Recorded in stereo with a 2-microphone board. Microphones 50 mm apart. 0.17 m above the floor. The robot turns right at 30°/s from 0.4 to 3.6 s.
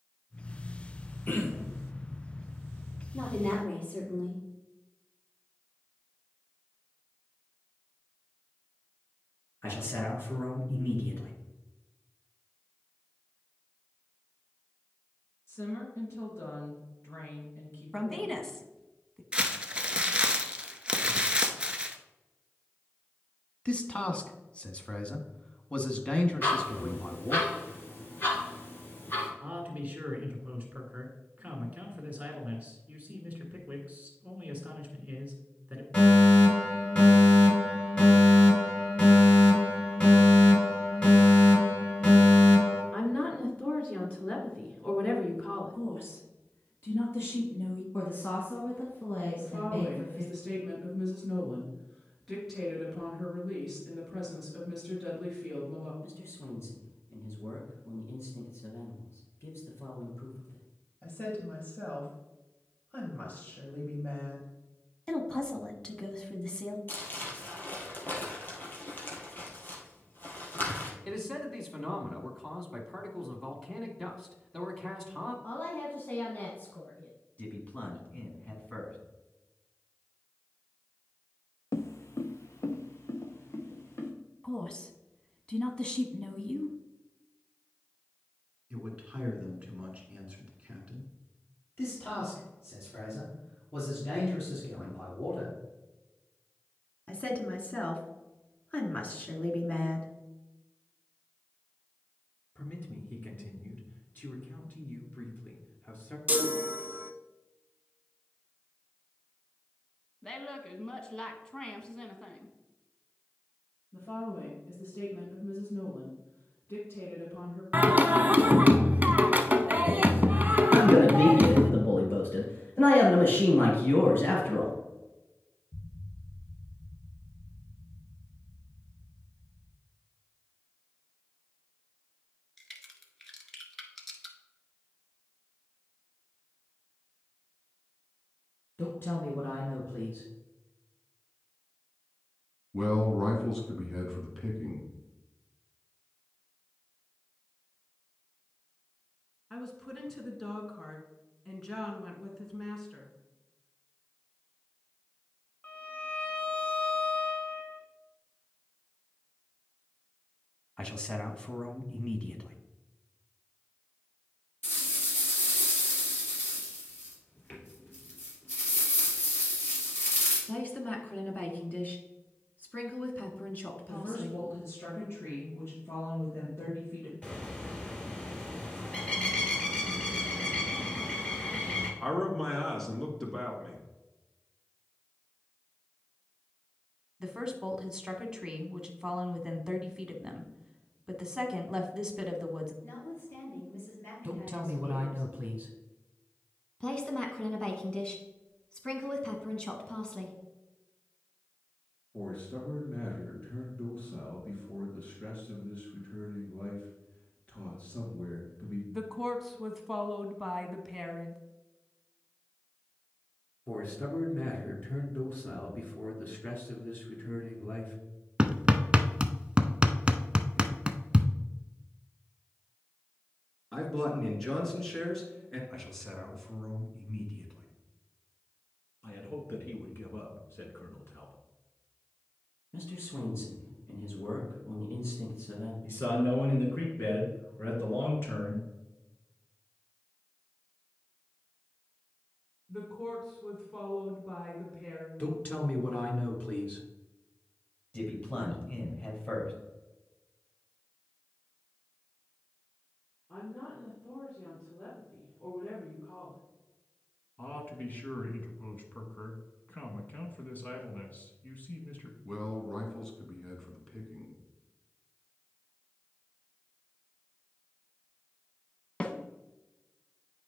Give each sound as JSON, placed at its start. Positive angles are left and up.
{"t": 1.3, "sound": "throat clearing", "side_deg": 40, "distance_m": 1.6}
{"t": 3.1, "sound": "a woman speaking", "side_deg": 45, "distance_m": 3.5}
{"t": 9.6, "sound": "a man speaking", "side_deg": 60, "distance_m": 3.0}
{"t": 15.5, "sound": "a woman speaking", "side_deg": 60, "distance_m": 3.0}
{"t": 17.9, "sound": "a woman speaking", "side_deg": 10, "distance_m": 1.1}
{"t": 19.3, "sound": "crumpling", "side_deg": -25, "distance_m": 0.8}
{"t": 23.6, "sound": "a man speaking", "side_deg": 25, "distance_m": 1.1}
{"t": 26.4, "sound": "ticking", "side_deg": 45, "distance_m": 3.0}
{"t": 29.4, "sound": "a man speaking", "side_deg": -30, "distance_m": 2.0}
{"t": 35.9, "sound": "a fire alarm", "side_deg": 30, "distance_m": 4.0}
{"t": 42.9, "sound": "a woman speaking", "side_deg": 30, "distance_m": 2.0}
{"t": 45.7, "sound": "a woman speaking", "side_deg": 55, "distance_m": 2.5}
{"t": 47.9, "sound": "a woman speaking", "side_deg": 45, "distance_m": 1.7}
{"t": 49.4, "sound": "a woman speaking", "side_deg": 0, "distance_m": 2.5}
{"t": 56.0, "sound": "a man speaking", "side_deg": 65, "distance_m": 3.0}
{"t": 61.0, "sound": "a woman speaking", "side_deg": 40, "distance_m": 4.0}
{"t": 65.1, "sound": "a woman speaking", "side_deg": 15, "distance_m": 1.3}
{"t": 66.9, "sound": "crumpling", "side_deg": 40, "distance_m": 2.0}
{"t": 71.0, "sound": "a man speaking", "side_deg": 5, "distance_m": 1.2}
{"t": 75.4, "sound": "a woman speaking", "side_deg": 40, "distance_m": 1.2}
{"t": 77.4, "sound": "a man speaking", "side_deg": 30, "distance_m": 1.7}
{"t": 81.7, "sound": "footsteps", "side_deg": 75, "distance_m": 0.5}
{"t": 84.4, "sound": "a woman speaking", "side_deg": 20, "distance_m": 1.0}
{"t": 88.7, "sound": "a man speaking", "side_deg": -25, "distance_m": 2.0}
{"t": 91.8, "sound": "a man speaking", "side_deg": 50, "distance_m": 4.0}
{"t": 97.1, "sound": "a woman speaking", "side_deg": 35, "distance_m": 1.7}
{"t": 102.5, "sound": "a man speaking", "side_deg": 40, "distance_m": 2.5}
{"t": 106.3, "sound": "a chime", "side_deg": -30, "distance_m": 0.6}
{"t": 110.2, "sound": "a woman speaking", "side_deg": 15, "distance_m": 1.1}
{"t": 113.9, "sound": "a woman speaking", "side_deg": 55, "distance_m": 3.5}
{"t": 117.7, "sound": "singing", "side_deg": -35, "distance_m": 0.7}
{"t": 120.7, "sound": "a man speaking", "side_deg": 45, "distance_m": 3.0}
{"t": 125.7, "sound": "an explosion", "side_deg": 20, "distance_m": 0.9}
{"t": 132.6, "sound": "a crack", "side_deg": 5, "distance_m": 1.2}
{"t": 138.8, "sound": "a woman speaking", "side_deg": 50, "distance_m": 1.7}
{"t": 142.7, "sound": "a man speaking", "side_deg": 5, "distance_m": 1.5}
{"t": 149.5, "sound": "a woman speaking", "side_deg": 5, "distance_m": 1.8}
{"t": 155.6, "sound": "a violin", "side_deg": 25, "distance_m": 0.9}
{"t": 160.8, "sound": "a man speaking", "side_deg": 20, "distance_m": 1.0}
{"t": 164.6, "sound": "a rattle", "side_deg": 45, "distance_m": 3.0}
{"t": 170.5, "sound": "a woman speaking", "side_deg": 35, "distance_m": 1.6}
{"t": 173.9, "sound": "a woman speaking", "side_deg": 60, "distance_m": 3.5}
{"t": 177.2, "sound": "a bird", "side_deg": 30, "distance_m": 2.0}
{"t": 182.0, "sound": "a man speaking", "side_deg": 5, "distance_m": 2.0}
{"t": 187.2, "sound": "a woman speaking", "side_deg": -15, "distance_m": 1.1}
{"t": 192.8, "sound": "a woman speaking", "side_deg": 50, "distance_m": 4.0}
{"t": 194.2, "sound": "a woman speaking", "side_deg": -35, "distance_m": 1.4}
{"t": 196.8, "sound": "a woman speaking", "side_deg": 15, "distance_m": 1.4}
{"t": 202.1, "sound": "a man speaking", "side_deg": 30, "distance_m": 3.5}
{"t": 208.9, "sound": "a woman speaking", "side_deg": 0, "distance_m": 1.0}
{"t": 213.7, "sound": "a man speaking", "side_deg": 40, "distance_m": 2.5}
{"t": 218.4, "sound": "hammering", "side_deg": -25, "distance_m": 0.5}
{"t": 223.7, "sound": "a man speaking", "side_deg": 10, "distance_m": 2.5}
{"t": 225.7, "sound": "a man speaking", "side_deg": 5, "distance_m": 1.9}
{"t": 229.0, "sound": "a man speaking", "side_deg": 55, "distance_m": 2.0}
{"t": 232.7, "sound": "a man speaking", "side_deg": 65, "distance_m": 3.5}
{"t": 235.8, "sound": "a man speaking", "side_deg": 55, "distance_m": 3.0}
{"t": 242.7, "sound": "a woman speaking", "side_deg": 15, "distance_m": 1.6}
{"t": 245.2, "sound": "a woman speaking", "side_deg": 35, "distance_m": 2.5}
{"t": 247.9, "sound": "a man speaking", "side_deg": 35, "distance_m": 3.5}
{"t": 253.3, "sound": "a woman speaking", "side_deg": 45, "distance_m": 3.5}
{"t": 257.4, "sound": "a man speaking", "side_deg": 35, "distance_m": 1.5}
{"t": 262.2, "sound": "a man speaking", "side_deg": 10, "distance_m": 1.7}
{"t": 269.0, "sound": "a snare drum", "side_deg": 25, "distance_m": 1.0}